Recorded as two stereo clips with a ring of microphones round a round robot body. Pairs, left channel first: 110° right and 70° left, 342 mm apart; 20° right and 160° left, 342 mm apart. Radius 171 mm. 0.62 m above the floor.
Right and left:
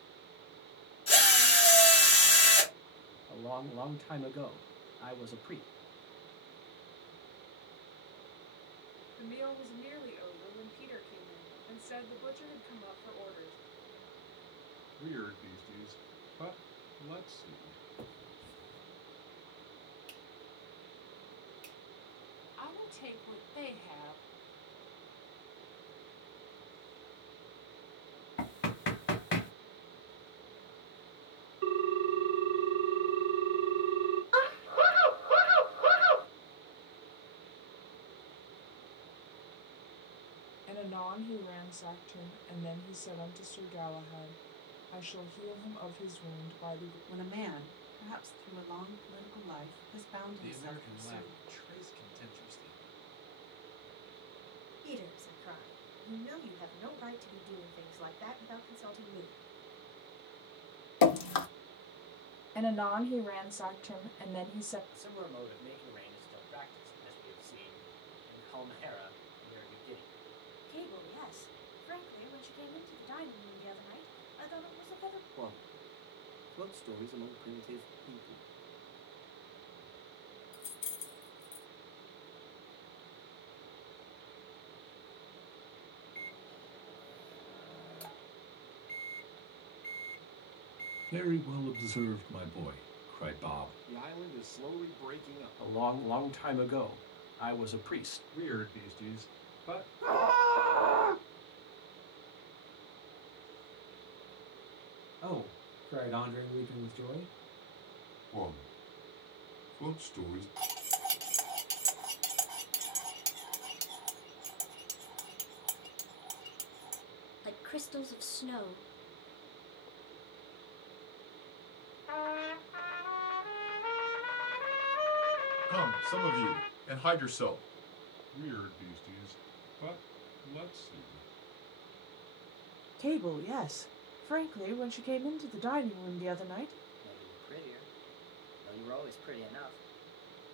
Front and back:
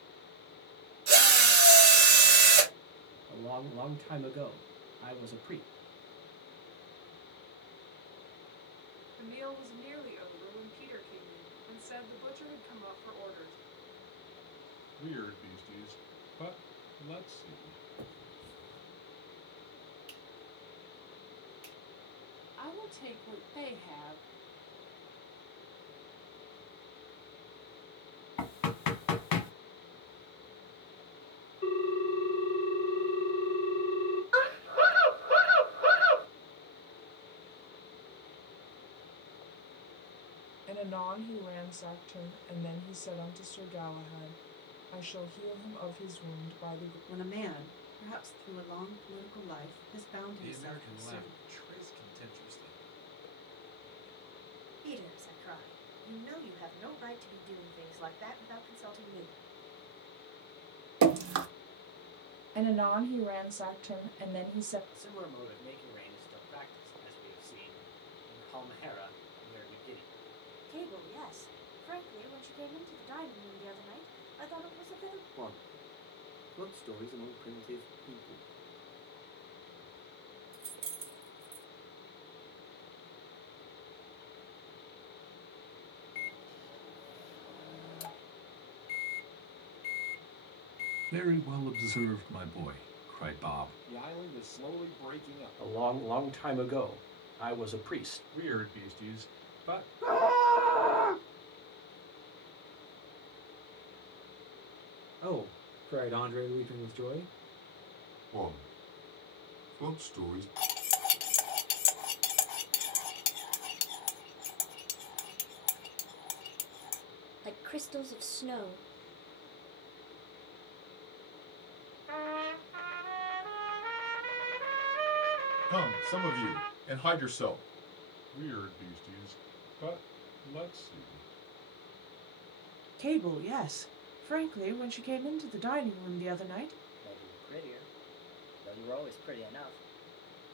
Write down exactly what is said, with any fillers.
A long, long time ago, I was a priest. The meal was nearly over when Peter came in and said the butcher had come up for orders. Weird beasties, but let's see. I will take what they have. And anon he ransacked him, and then he said unto Sir Galahad, I shall heal him of his wound by the... When a man, perhaps through a long political life, has bound himself to serve... Tris contemptuously. Peters, I cried, you know you have no right to be doing things like that without consulting me. And anon he ransacked him, and then he said... A similar mode of making rain is still practiced, as we have seen in Halmahera, near New Guinea. Cable, yes. Frankly, when she came into the dining room the other night, I thought it was a feather. One. Love stories among primitive people. Very well observed, my boy, cried Bob. The island is slowly breaking up. A long, long time ago, I was a priest. Weird beasties, but... Oh, cried Andre, weeping with joy. One. Flood stories. Like crystals of snow. Come, some of you, and hide yourself. Weird beasties, but let's see. Cable, yes. Frankly, when she came into the dining room the other night... Never prettier. Though you were always pretty enough.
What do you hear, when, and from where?
1.1 s a drill: straight behind, 1.4 m
3.3 s a man speaking: 160° left, 0.5 m
9.2 s a woman speaking: 170° right, 1.5 m
15.0 s a man speaking: 10° left, 0.5 m
18.0 s a finger snap: 110° left, 1.5 m
22.6 s a woman speaking: 95° right, 1.0 m
28.4 s knocking: 60° right, 0.7 m
31.6 s a ringtone: 50° left, 0.5 m
34.3 s a scream: 115° left, 1.8 m
40.7 s a woman speaking: 65° right, 0.6 m
47.1 s a woman speaking: 10° left, 1.2 m
50.4 s a man speaking: 130° left, 1.7 m
54.8 s a woman speaking: 110° left, 1.1 m
61.0 s dripping: 150° right, 0.6 m
62.5 s a woman speaking: 170° left, 0.7 m
64.9 s a man speaking: 35° left, 1.2 m
70.7 s a woman speaking: 125° right, 1.0 m
75.4 s a man speaking: 75° left, 0.7 m
80.5 s keys jangling: 140° right, 0.7 m
86.2 s a microwave: 25° right, 0.6 m
91.1 s a man speaking: 125° left, 0.6 m
93.9 s a man speaking: 30° left, 0.7 m
95.6 s a man speaking: 110° right, 0.9 m
98.3 s a man speaking: straight behind, 1.5 m
100.0 s a scream: 70° left, 0.7 m
105.2 s a man speaking: 120° left, 1.0 m
108.3 s a man speaking: straight behind, 1.8 m
110.6 s cutlery clinking: 15° right, 0.6 m
117.4 s a woman speaking: 145° right, 1.0 m
122.1 s a trumpet: 140° right, 0.9 m
125.7 s a man speaking: 90° right, 1.3 m
128.3 s a man speaking: 25° left, 1.4 m
133.0 s a woman speaking: 140° left, 0.6 m
137.0 s a man speaking: 35° left, 0.7 m